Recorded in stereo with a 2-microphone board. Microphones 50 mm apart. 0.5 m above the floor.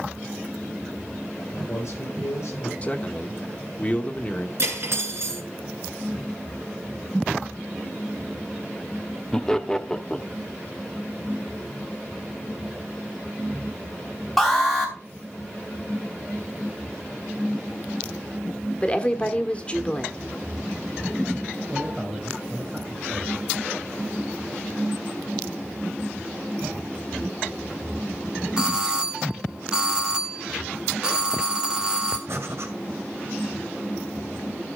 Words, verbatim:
Check. Wheel the veneering. But everybody was jubilant.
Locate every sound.
1.5 s a man speaking: 60° left (ahead or behind), 9 m
2.8 s a man speaking: 30° left (ahead or behind), 1.1 m
4.6 s cutlery clinking: 60° right (ahead or behind), 3.5 m
9.3 s laughter: 15° left (ahead or behind), 0.7 m
14.4 s an alarm: 5° left (ahead or behind), 4 m
18.8 s a woman speaking: 25° left (ahead or behind), 1.3 m
21.7 s a man speaking: centre (ahead or behind), 2.5 m
28.6 s a doorbell: 15° right (ahead or behind), 1.4 m
32.3 s breathing: 60° right (ahead or behind), 2 m